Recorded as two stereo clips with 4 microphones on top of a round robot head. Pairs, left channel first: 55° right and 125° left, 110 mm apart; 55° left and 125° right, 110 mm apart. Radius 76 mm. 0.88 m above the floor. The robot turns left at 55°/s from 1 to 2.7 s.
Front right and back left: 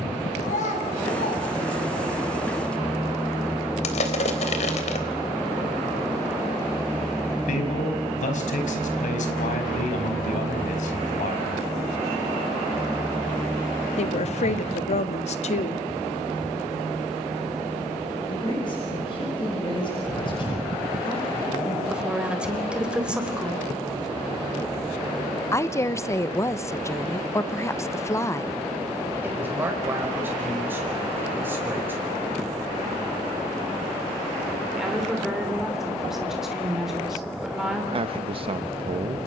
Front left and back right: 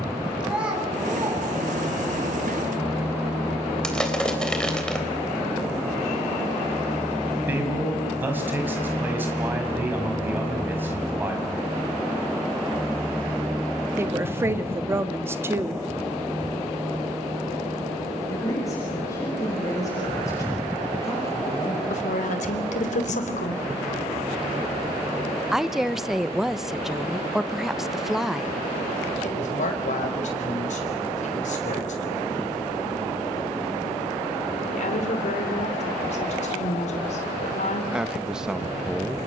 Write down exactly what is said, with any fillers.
They bus takes its place quietly among the others in the choir. They were afraid of the Romans, too. I dare say it was, said Jody, or perhaps the fly. With Mark Waddell's image, sweet. I would prefer not to have such extreme measures. After the summer cold,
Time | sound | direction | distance
0.4 | a child speaking | 45° right | 7 m
3.8 | crushing | 30° right | 3 m
7.5 | a man speaking | 50° right | 5.5 m
14.0 | a woman speaking | 55° right | 1.6 m
18.3 | a man speaking | 10° right | 6 m
21.9 | a woman speaking | 45° left | 3.5 m
25.5 | a woman speaking | 40° right | 0.8 m
29.2 | a woman speaking | 50° left | 5 m
34.7 | a woman speaking | 40° left | 3 m
37.9 | a man speaking | 150° left | 0.7 m